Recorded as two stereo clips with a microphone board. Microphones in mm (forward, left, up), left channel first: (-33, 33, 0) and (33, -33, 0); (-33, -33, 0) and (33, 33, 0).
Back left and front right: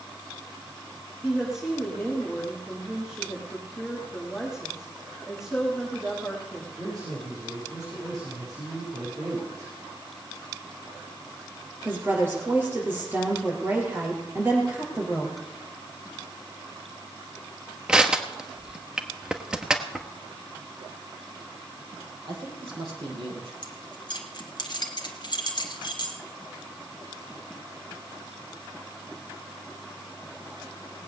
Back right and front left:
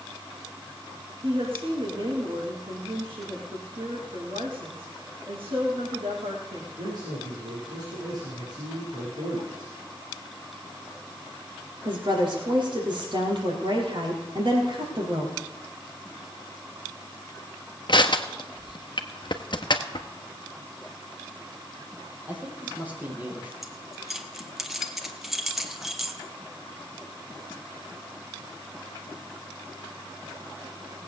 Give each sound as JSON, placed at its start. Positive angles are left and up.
{"t": 1.2, "sound": "a woman speaking", "azimuth_deg": 35, "distance_m": 5.5}
{"t": 6.8, "sound": "a man speaking", "azimuth_deg": 0, "distance_m": 6.5}
{"t": 11.8, "sound": "a woman speaking", "azimuth_deg": 20, "distance_m": 4.0}
{"t": 17.9, "sound": "crushing", "azimuth_deg": -125, "distance_m": 0.9}
{"t": 22.3, "sound": "a man speaking", "azimuth_deg": -25, "distance_m": 3.5}
{"t": 23.6, "sound": "keys jangling", "azimuth_deg": 130, "distance_m": 1.3}